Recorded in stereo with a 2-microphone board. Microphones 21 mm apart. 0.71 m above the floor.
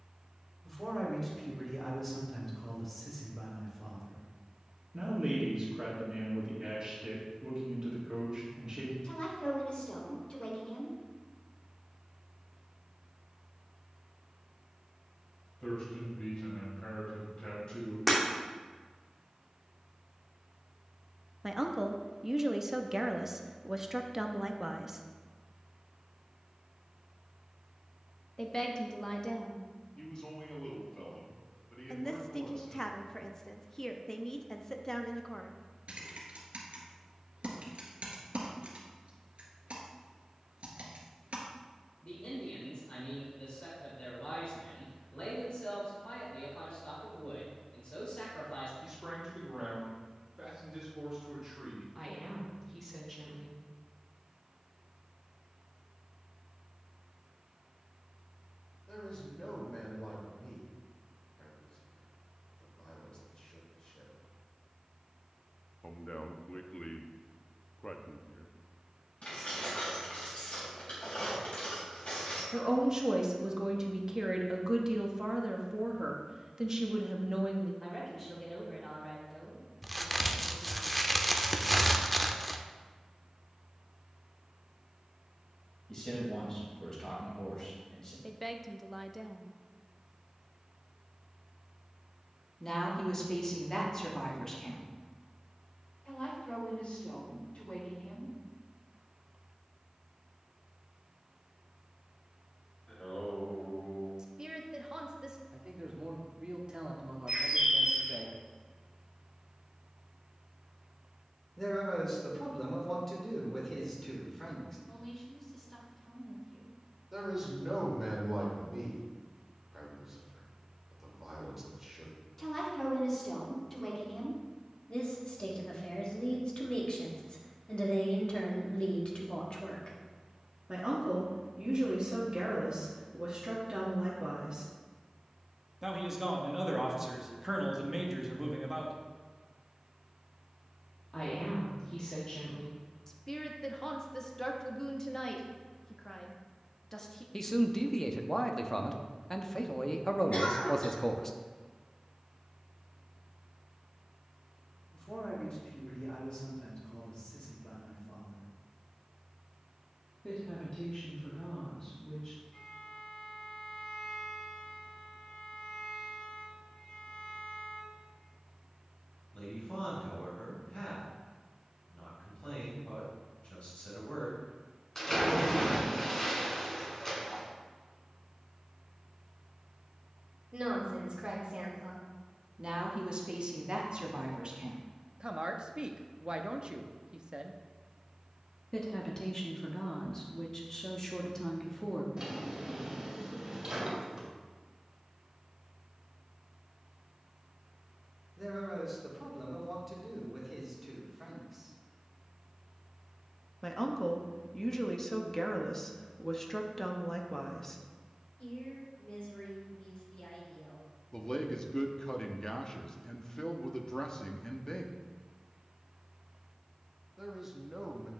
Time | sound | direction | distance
0.6 | a man speaking | 5° left (ahead or behind) | 2.5 m
4.9 | a man speaking | 35° right (ahead or behind) | 1.6 m
9.0 | a woman speaking | 60° left (ahead or behind) | 2 m
15.6 | a man speaking | 50° left (ahead or behind) | 3 m
18.1 | breaking glass | 5° left (ahead or behind) | 3 m
21.4 | a woman speaking | 25° right (ahead or behind) | 0.6 m
28.4 | a woman speaking | 25° left (ahead or behind) | 0.9 m
29.9 | a man speaking | 35° left (ahead or behind) | 1.6 m
31.9 | a woman speaking | 20° left (ahead or behind) | 0.5 m
35.9 | typing on a keyboard | 70° right (ahead or behind) | 1.7 m
42.0 | a man speaking | 60° left (ahead or behind) | 3 m
48.8 | a man speaking | 5° right (ahead or behind) | 2 m
52.0 | a woman speaking | 10° left (ahead or behind) | 2 m
58.9 | a man speaking | 50° left (ahead or behind) | 2.5 m
65.8 | a man speaking | 45° left (ahead or behind) | 0.7 m
69.2 | keys jangling | 75° left (ahead or behind) | 3.5 m
72.5 | a woman speaking | 35° right (ahead or behind) | 0.9 m
77.8 | a woman speaking | 15° left (ahead or behind) | 2 m
79.8 | a crack | 5° left (ahead or behind) | 0.5 m
85.9 | a man speaking | 30° left (ahead or behind) | 3 m
88.2 | a woman speaking | centre (ahead or behind) | 0.5 m
92.6 | a woman speaking | 20° left (ahead or behind) | 1.3 m
96.0 | a woman speaking | 70° left (ahead or behind) | 3 m
102.9 | singing | 45° left (ahead or behind) | 3 m
104.2 | a woman speaking | 40° right (ahead or behind) | 1.0 m
105.5 | a man speaking | 45° right (ahead or behind) | 1.4 m
107.3 | a bird | 45° right (ahead or behind) | 1.9 m
111.6 | a man speaking | 15° left (ahead or behind) | 2.5 m
114.9 | a woman speaking | 20° left (ahead or behind) | 2 m
117.1 | a man speaking | 10° right (ahead or behind) | 2.5 m
122.4 | a woman speaking | 15° left (ahead or behind) | 2 m
124.9 | a woman speaking | 45° left (ahead or behind) | 1.6 m
130.7 | a woman speaking | 45° right (ahead or behind) | 1.4 m
135.8 | a man speaking | 20° right (ahead or behind) | 1.1 m
141.1 | a woman speaking | 40° left (ahead or behind) | 1.4 m
143.1 | a woman speaking | 20° left (ahead or behind) | 0.9 m
147.3 | a man speaking | 15° left (ahead or behind) | 0.7 m
150.3 | a cough | 70° left (ahead or behind) | 1.3 m
154.9 | a man speaking | 55° left (ahead or behind) | 3 m
160.2 | a woman speaking | 35° left (ahead or behind) | 1.4 m
162.5 | a violin | 65° left (ahead or behind) | 2.5 m
169.3 | a man speaking | 70° left (ahead or behind) | 3 m
174.9 | a splash | 25° left (ahead or behind) | 2 m
180.5 | a woman speaking | 60° right (ahead or behind) | 1.9 m
182.6 | a woman speaking | 55° right (ahead or behind) | 1.3 m
185.2 | a woman speaking | 50° right (ahead or behind) | 0.6 m
188.7 | a woman speaking | 20° left (ahead or behind) | 0.9 m
192.2 | a drawer | 30° right (ahead or behind) | 2 m
198.4 | a man speaking | 5° right (ahead or behind) | 1.8 m
203.6 | a woman speaking | 15° left (ahead or behind) | 0.8 m
208.4 | a woman speaking | 70° left (ahead or behind) | 2.5 m
211.1 | a man speaking | 30° left (ahead or behind) | 0.7 m
217.2 | a man speaking | 10° right (ahead or behind) | 0.7 m